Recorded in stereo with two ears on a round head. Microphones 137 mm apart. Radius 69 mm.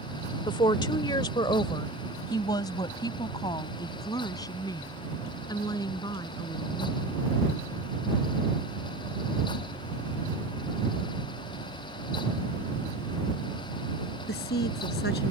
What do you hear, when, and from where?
0.5 s a woman speaking: 30° left (ahead or behind); by 7.0 s 25° left (ahead or behind)
14.3 s a woman speaking: 80° left